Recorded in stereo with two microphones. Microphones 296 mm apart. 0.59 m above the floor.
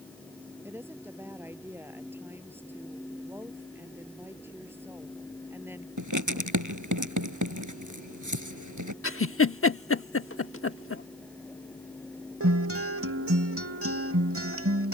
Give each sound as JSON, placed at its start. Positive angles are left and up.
{"t": 0.7, "sound": "a woman speaking", "side_deg": -10}
{"t": 6.0, "sound": "writing", "side_deg": -85}
{"t": 9.0, "sound": "a giggle", "side_deg": 45}
{"t": 12.4, "sound": "a guitar", "side_deg": -50}